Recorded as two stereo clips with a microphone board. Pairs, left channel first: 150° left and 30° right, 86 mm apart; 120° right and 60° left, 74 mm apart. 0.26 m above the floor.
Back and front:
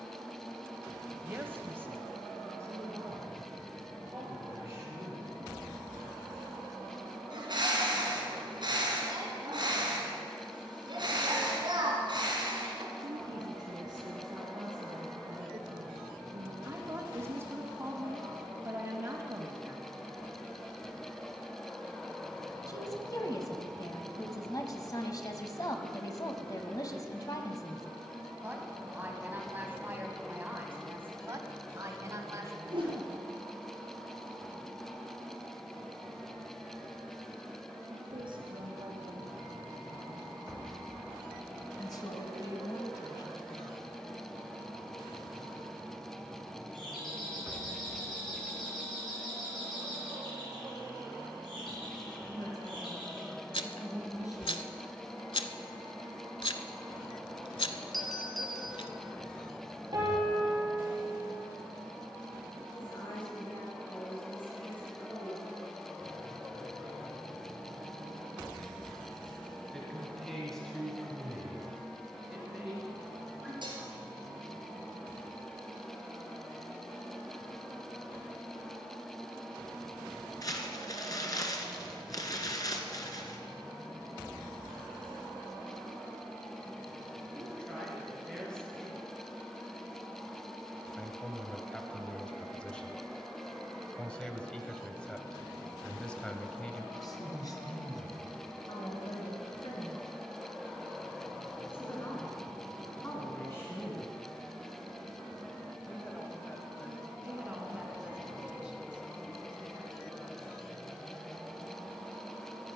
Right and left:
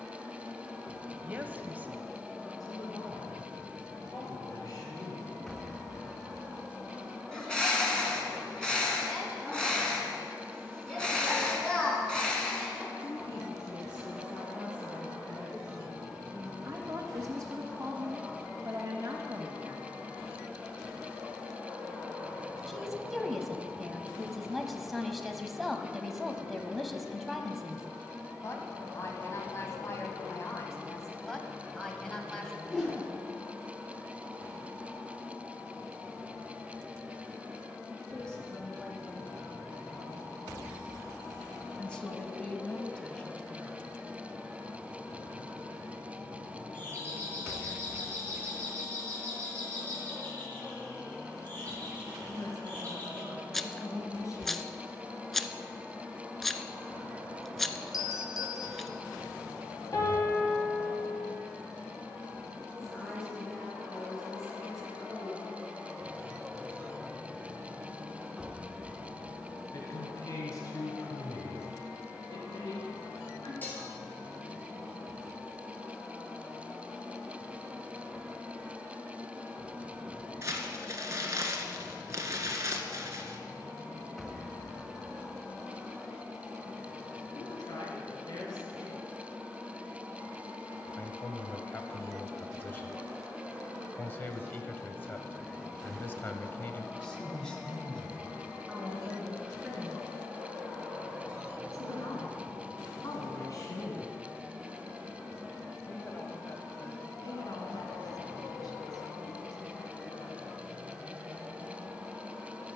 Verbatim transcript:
Yes, Mister Absolutely. Of course, sure. Too easy kids with cameras like everything. Mm, I thought Christmas would call me, but I am not calling yet. She was furious with the pair, who was as much astonished as herself at the result of their malicious contrivances. But I cannot pass fire through my eyes, yes, but I cannot pass it through them. This one right and so there will be no attention from my end. That's what I thought. I hope you see. His eyes do not close and see his own. A cupcake straight from you. Okay, I'm coming. You have tried it. There is a cake. I'm coming with Captain America permission. Conseil was eager to accept, and this time the Canadian Excuse me. Our very friend. Surprise. How wish you? We had all had plans. We had all had plans.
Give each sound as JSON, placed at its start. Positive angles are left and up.
{"t": 1.2, "sound": "a woman speaking", "azimuth_deg": 15, "distance_m": 1.0}
{"t": 2.6, "sound": "a woman speaking", "azimuth_deg": -85, "distance_m": 6.0}
{"t": 7.3, "sound": "a bird", "azimuth_deg": -45, "distance_m": 3.0}
{"t": 13.0, "sound": "a woman speaking", "azimuth_deg": -75, "distance_m": 4.5}
{"t": 16.6, "sound": "a woman speaking", "azimuth_deg": 15, "distance_m": 1.5}
{"t": 22.7, "sound": "a woman speaking", "azimuth_deg": 150, "distance_m": 1.5}
{"t": 28.4, "sound": "a woman speaking", "azimuth_deg": -90, "distance_m": 2.0}
{"t": 31.2, "sound": "a woman speaking", "azimuth_deg": -45, "distance_m": 1.7}
{"t": 32.7, "sound": "a whoosh", "azimuth_deg": -40, "distance_m": 5.0}
{"t": 37.9, "sound": "a woman speaking", "azimuth_deg": -40, "distance_m": 3.0}
{"t": 41.8, "sound": "a woman speaking", "azimuth_deg": 165, "distance_m": 1.4}
{"t": 46.7, "sound": "a doorbell", "azimuth_deg": 175, "distance_m": 6.0}
{"t": 52.2, "sound": "a woman speaking", "azimuth_deg": -165, "distance_m": 3.5}
{"t": 53.5, "sound": "a rattle", "azimuth_deg": 155, "distance_m": 0.6}
{"t": 57.9, "sound": "a doorbell", "azimuth_deg": -120, "distance_m": 3.0}
{"t": 59.9, "sound": "a piano", "azimuth_deg": -70, "distance_m": 5.0}
{"t": 62.8, "sound": "a woman speaking", "azimuth_deg": 150, "distance_m": 5.5}
{"t": 69.7, "sound": "a man speaking", "azimuth_deg": -125, "distance_m": 2.0}
{"t": 72.3, "sound": "a woman speaking", "azimuth_deg": -120, "distance_m": 5.0}
{"t": 73.6, "sound": "dishes clattering", "azimuth_deg": -55, "distance_m": 3.0}
{"t": 80.4, "sound": "crumpling", "azimuth_deg": 105, "distance_m": 1.7}
{"t": 87.3, "sound": "a woman speaking", "azimuth_deg": -130, "distance_m": 4.5}
{"t": 91.0, "sound": "a man speaking", "azimuth_deg": -145, "distance_m": 1.1}
{"t": 97.0, "sound": "a man speaking", "azimuth_deg": 165, "distance_m": 2.0}
{"t": 98.7, "sound": "a woman speaking", "azimuth_deg": 145, "distance_m": 4.0}
{"t": 101.7, "sound": "a woman speaking", "azimuth_deg": -150, "distance_m": 2.5}
{"t": 105.9, "sound": "a woman speaking", "azimuth_deg": -155, "distance_m": 1.5}
{"t": 107.2, "sound": "a woman speaking", "azimuth_deg": -110, "distance_m": 2.5}